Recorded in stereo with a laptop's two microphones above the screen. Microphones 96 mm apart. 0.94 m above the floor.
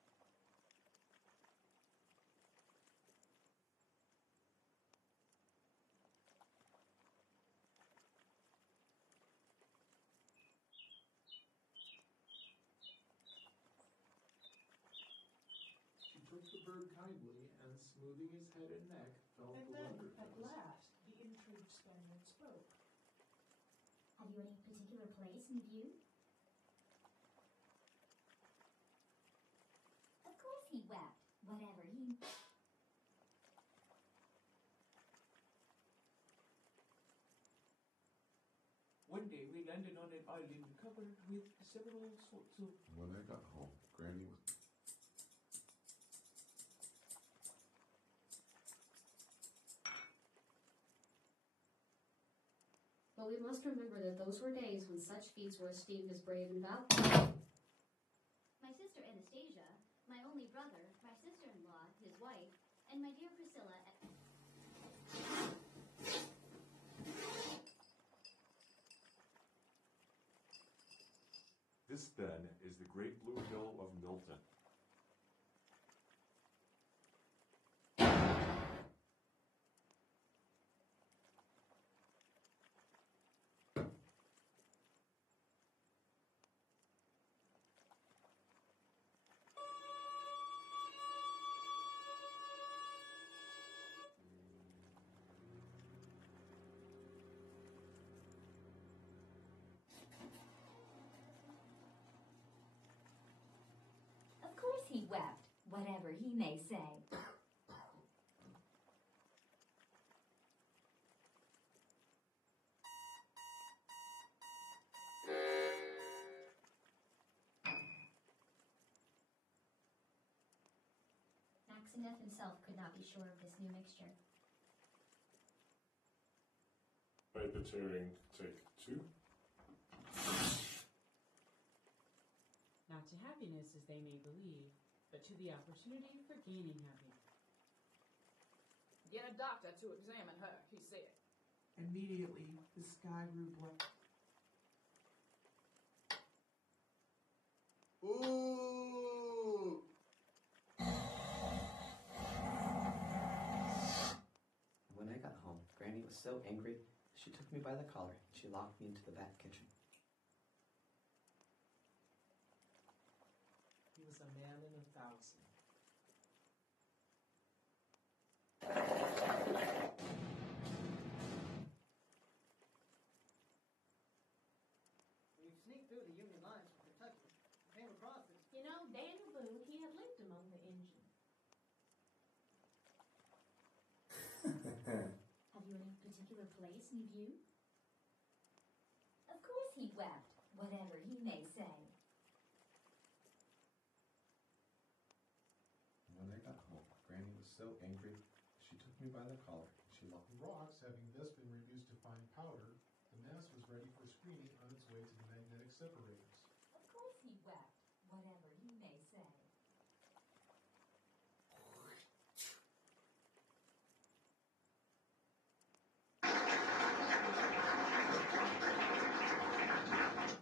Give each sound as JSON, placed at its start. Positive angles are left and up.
{"t": 10.4, "sound": "a bird", "side_deg": -75, "distance_m": 1.1}
{"t": 16.1, "sound": "a man speaking", "side_deg": 10, "distance_m": 1.6}
{"t": 19.5, "sound": "a woman speaking", "side_deg": -70, "distance_m": 1.2}
{"t": 24.2, "sound": "a woman speaking", "side_deg": -40, "distance_m": 2.5}
{"t": 30.2, "sound": "a woman speaking", "side_deg": 0, "distance_m": 1.8}
{"t": 32.2, "sound": "a snare drum", "side_deg": 10, "distance_m": 1.2}
{"t": 39.1, "sound": "a woman speaking", "side_deg": 30, "distance_m": 1.0}
{"t": 42.9, "sound": "a man speaking", "side_deg": -50, "distance_m": 0.5}
{"t": 44.5, "sound": "scissors", "side_deg": -70, "distance_m": 1.0}
{"t": 49.9, "sound": "dishes clattering", "side_deg": 65, "distance_m": 0.6}
{"t": 53.2, "sound": "a woman speaking", "side_deg": -30, "distance_m": 1.0}
{"t": 56.9, "sound": "a door slam", "side_deg": 15, "distance_m": 0.6}
{"t": 58.6, "sound": "a woman speaking", "side_deg": 20, "distance_m": 0.8}
{"t": 64.0, "sound": "a zipper", "side_deg": -25, "distance_m": 2.0}
{"t": 67.7, "sound": "a dropped coin", "side_deg": 10, "distance_m": 1.5}
{"t": 71.9, "sound": "a man speaking", "side_deg": 25, "distance_m": 0.6}
{"t": 73.4, "sound": "a thud", "side_deg": 50, "distance_m": 0.6}
{"t": 78.0, "sound": "a door slam", "side_deg": -10, "distance_m": 0.8}
{"t": 83.8, "sound": "a thud", "side_deg": -15, "distance_m": 1.3}
{"t": 89.6, "sound": "a violin", "side_deg": 15, "distance_m": 0.6}
{"t": 94.2, "sound": "a microwave", "side_deg": -60, "distance_m": 1.7}
{"t": 99.9, "sound": "a squeak", "side_deg": -10, "distance_m": 1.9}
{"t": 104.4, "sound": "a woman speaking", "side_deg": -10, "distance_m": 1.3}
{"t": 107.1, "sound": "a cough", "side_deg": -55, "distance_m": 1.3}
{"t": 112.8, "sound": "an alarm clock", "side_deg": -45, "distance_m": 1.8}
{"t": 115.2, "sound": "an alarm", "side_deg": -20, "distance_m": 1.0}
{"t": 117.6, "sound": "a piano", "side_deg": -40, "distance_m": 2.5}
{"t": 121.7, "sound": "a woman speaking", "side_deg": -20, "distance_m": 1.9}
{"t": 127.3, "sound": "tearing paper", "side_deg": 10, "distance_m": 0.9}
{"t": 132.9, "sound": "a woman speaking", "side_deg": 40, "distance_m": 0.6}
{"t": 139.1, "sound": "a woman speaking", "side_deg": 40, "distance_m": 0.6}
{"t": 141.8, "sound": "a woman speaking", "side_deg": 20, "distance_m": 1.3}
{"t": 143.8, "sound": "tapping", "side_deg": 40, "distance_m": 0.9}
{"t": 148.0, "sound": "a shout", "side_deg": 40, "distance_m": 0.5}
{"t": 150.8, "sound": "snoring", "side_deg": 15, "distance_m": 1.7}
{"t": 154.9, "sound": "a man speaking", "side_deg": 10, "distance_m": 0.9}
{"t": 159.9, "sound": "a finger snap", "side_deg": -65, "distance_m": 1.1}
{"t": 164.0, "sound": "a woman speaking", "side_deg": -35, "distance_m": 0.8}
{"t": 168.6, "sound": "boiling", "side_deg": -20, "distance_m": 0.5}
{"t": 170.0, "sound": "an explosion", "side_deg": 5, "distance_m": 0.9}
{"t": 175.4, "sound": "a man speaking", "side_deg": 20, "distance_m": 1.3}
{"t": 178.5, "sound": "a woman speaking", "side_deg": -15, "distance_m": 0.8}
{"t": 184.1, "sound": "laughter", "side_deg": 30, "distance_m": 0.8}
{"t": 185.5, "sound": "a woman speaking", "side_deg": -30, "distance_m": 1.8}
{"t": 189.3, "sound": "a woman speaking", "side_deg": -50, "distance_m": 1.8}
{"t": 196.1, "sound": "a man speaking", "side_deg": 5, "distance_m": 1.8}
{"t": 200.3, "sound": "a man speaking", "side_deg": -35, "distance_m": 2.5}
{"t": 206.7, "sound": "a woman speaking", "side_deg": -50, "distance_m": 1.6}
{"t": 211.5, "sound": "throat clearing", "side_deg": -55, "distance_m": 1.6}
{"t": 216.2, "sound": "a clap", "side_deg": -35, "distance_m": 1.7}